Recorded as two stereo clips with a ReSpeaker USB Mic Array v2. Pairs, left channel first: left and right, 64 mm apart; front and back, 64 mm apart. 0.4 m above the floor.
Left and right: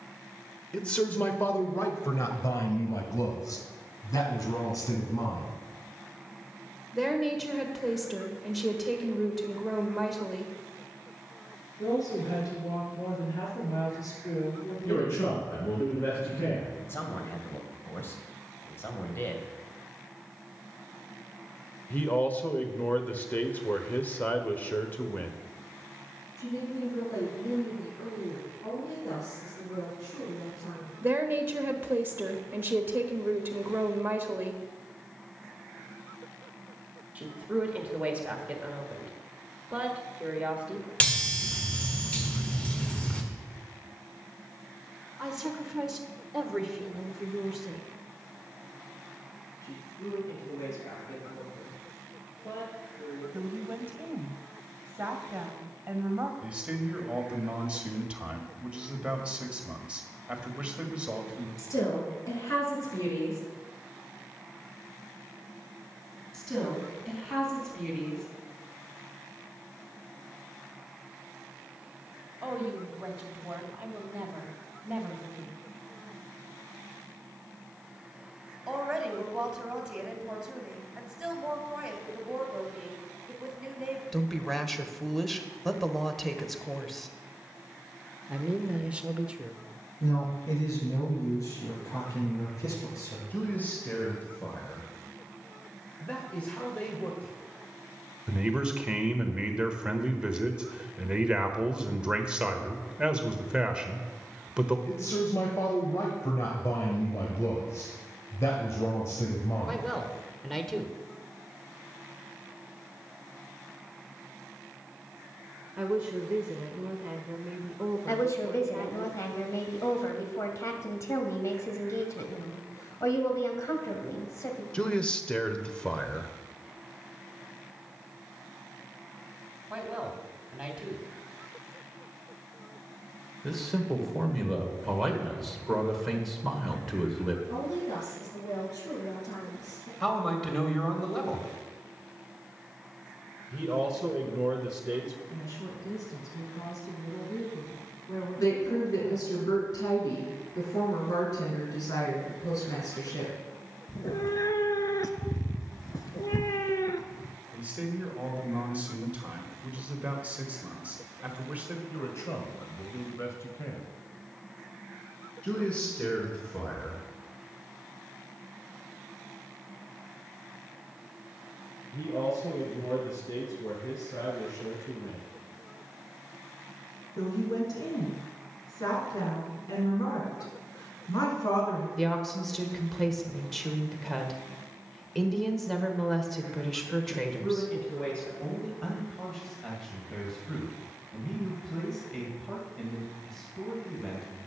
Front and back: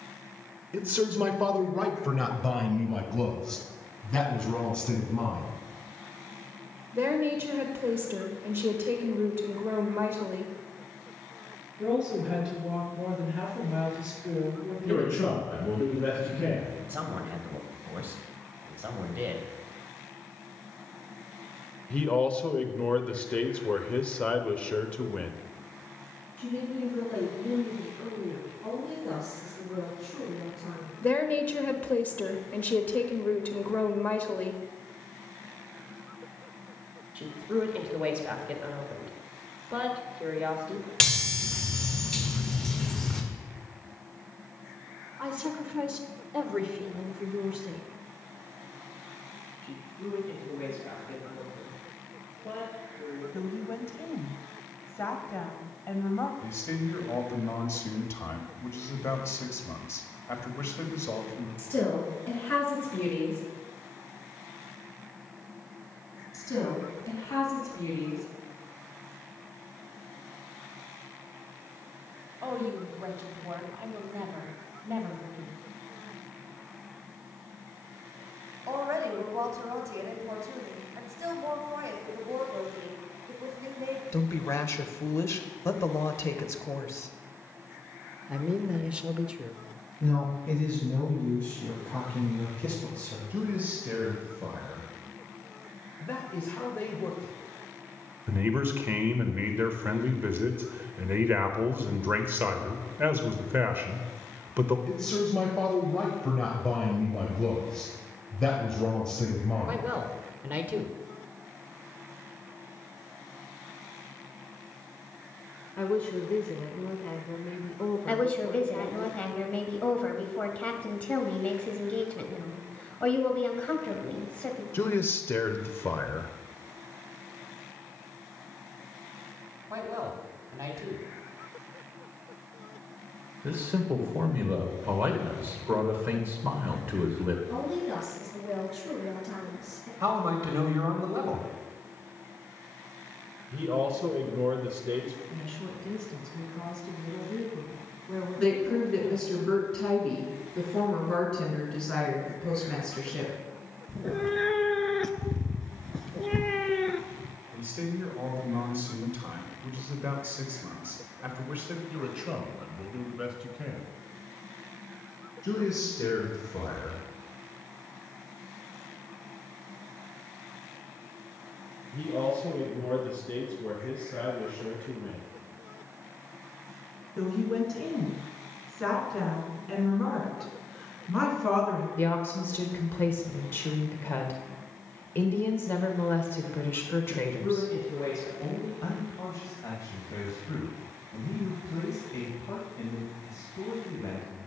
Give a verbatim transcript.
It serves my father right for not buying me my gloves. That was wrong sin of mine. There nature had placed her, and she had taken root and grown mightily. You also had to walk more than half a mile to school. You're a chump, and we'll do the best you can. Someone had to look, of course, and someone did. He also ignored the states where his side was sure to win. To me, relate unity earlier. Only thus is the world truly upturned. There nature had placed her, and she had taken root and grown mightily. She threw it into the wastebasket unopened. But curiosity. I sacrifice every feeling for your sake. She threw it into the wastebasket unopened. But curiosity. So he went in, sat down, and remarked. They stayed here all the non-student time, which is about six months, after which they resolved to... Still, it has its beauties. Still, it has its beauties. Oh, you wretched dwarf, I will never, never forgive you. Already with Walterotti and importuning, and still more quiet with the Borgoti, with new neighbors. Don't be rash or foolish. Let the law take its course. I mean that it shall be true. No, it is no use your cocking your pistol, sir. Judas stared at the fire. That is how they work. The neighbors came and made their friendly visits, and ate apples and drank cider, as was the fashion. But the... It serves my father right for not buying me my gloves. That was wrong sin of mine. Quite well, and I too. I wish your visit at Northanger may be over. I wish your visit at Northanger may be over before Captain Tilney makes his engagement known, or you will be uncomfortably certain. Julius stared at the fire. Quite well, and I too. This simple formula of politeness brought a faint smile to his lip. Only thus is the world truly autonomous. How am I to know you're on the level? He also ignored the states. In a short distance, we crossed a little river, where they proved that Mister Bert Tybee, the former bartender, desired the postmastership. They stayed here all the non-student time, which is about six months, after which they would do a chump and will do the best you can. Julius stared at the fire. He also ignored the states where his side was sure to win. So he went in, sat down, and remarked, My father... The oxen stood complacently chewing the cud. Indians never molested British fur traders. Threw it into waste. Only unconscious action bears fruit, and he who plays a part in the historic event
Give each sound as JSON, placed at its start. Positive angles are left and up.
{"t": 0.7, "sound": "a man speaking", "azimuth_deg": 160, "distance_m": 0.9}
{"t": 6.9, "sound": "a woman speaking", "azimuth_deg": 180, "distance_m": 1.7}
{"t": 11.8, "sound": "a woman speaking", "azimuth_deg": 100, "distance_m": 5.5}
{"t": 14.8, "sound": "a man speaking", "azimuth_deg": 55, "distance_m": 5.0}
{"t": 16.9, "sound": "a man speaking", "azimuth_deg": 130, "distance_m": 1.8}
{"t": 21.9, "sound": "a man speaking", "azimuth_deg": 55, "distance_m": 1.0}
{"t": 26.4, "sound": "a woman speaking", "azimuth_deg": 65, "distance_m": 6.0}
{"t": 28.6, "sound": "a woman speaking", "azimuth_deg": 90, "distance_m": 4.0}
{"t": 31.0, "sound": "a woman speaking", "azimuth_deg": -50, "distance_m": 1.2}
{"t": 37.1, "sound": "a woman speaking", "azimuth_deg": -135, "distance_m": 1.6}
{"t": 41.0, "sound": "a chime", "azimuth_deg": 65, "distance_m": 1.5}
{"t": 45.2, "sound": "a woman speaking", "azimuth_deg": -160, "distance_m": 1.0}
{"t": 49.6, "sound": "a woman speaking", "azimuth_deg": 65, "distance_m": 6.0}
{"t": 53.3, "sound": "a woman speaking", "azimuth_deg": -40, "distance_m": 1.9}
{"t": 56.4, "sound": "a man speaking", "azimuth_deg": -20, "distance_m": 1.7}
{"t": 61.6, "sound": "a woman speaking", "azimuth_deg": 60, "distance_m": 5.5}
{"t": 66.3, "sound": "a woman speaking", "azimuth_deg": 5, "distance_m": 4.0}
{"t": 72.4, "sound": "a woman speaking", "azimuth_deg": -155, "distance_m": 1.8}
{"t": 78.7, "sound": "a woman speaking", "azimuth_deg": -165, "distance_m": 2.0}
{"t": 84.1, "sound": "a woman speaking", "azimuth_deg": 5, "distance_m": 1.1}
{"t": 88.3, "sound": "a man speaking", "azimuth_deg": -135, "distance_m": 0.8}
{"t": 90.0, "sound": "a man speaking", "azimuth_deg": 65, "distance_m": 6.0}
{"t": 93.3, "sound": "a man speaking", "azimuth_deg": 135, "distance_m": 2.0}
{"t": 96.0, "sound": "a man speaking", "azimuth_deg": 40, "distance_m": 1.4}
{"t": 98.3, "sound": "a man speaking", "azimuth_deg": -155, "distance_m": 1.2}
{"t": 104.9, "sound": "a man speaking", "azimuth_deg": 75, "distance_m": 1.4}
{"t": 109.7, "sound": "a man speaking", "azimuth_deg": 170, "distance_m": 1.0}
{"t": 115.8, "sound": "a woman speaking", "azimuth_deg": -35, "distance_m": 1.0}
{"t": 118.1, "sound": "a woman speaking", "azimuth_deg": 65, "distance_m": 1.6}
{"t": 124.7, "sound": "a man speaking", "azimuth_deg": 25, "distance_m": 1.0}
{"t": 129.7, "sound": "a man speaking", "azimuth_deg": -165, "distance_m": 2.0}
{"t": 133.4, "sound": "a man speaking", "azimuth_deg": 175, "distance_m": 1.6}
{"t": 137.5, "sound": "a woman speaking", "azimuth_deg": 90, "distance_m": 5.0}
{"t": 140.0, "sound": "a man speaking", "azimuth_deg": 170, "distance_m": 2.0}
{"t": 143.5, "sound": "a man speaking", "azimuth_deg": -155, "distance_m": 1.2}
{"t": 145.3, "sound": "a woman speaking", "azimuth_deg": 75, "distance_m": 3.5}
{"t": 148.4, "sound": "a woman speaking", "azimuth_deg": 80, "distance_m": 4.0}
{"t": 153.9, "sound": "a cat meowing", "azimuth_deg": 85, "distance_m": 0.7}
{"t": 157.5, "sound": "a man speaking", "azimuth_deg": -145, "distance_m": 1.8}
{"t": 161.9, "sound": "a man speaking", "azimuth_deg": 110, "distance_m": 2.0}
{"t": 165.4, "sound": "a man speaking", "azimuth_deg": 20, "distance_m": 4.0}
{"t": 171.9, "sound": "a man speaking", "azimuth_deg": 70, "distance_m": 5.5}
{"t": 177.2, "sound": "a woman speaking", "azimuth_deg": 85, "distance_m": 4.5}
{"t": 182.0, "sound": "a woman speaking", "azimuth_deg": 5, "distance_m": 1.4}
{"t": 187.0, "sound": "a woman speaking", "azimuth_deg": 25, "distance_m": 2.5}
{"t": 188.4, "sound": "a man speaking", "azimuth_deg": 10, "distance_m": 2.0}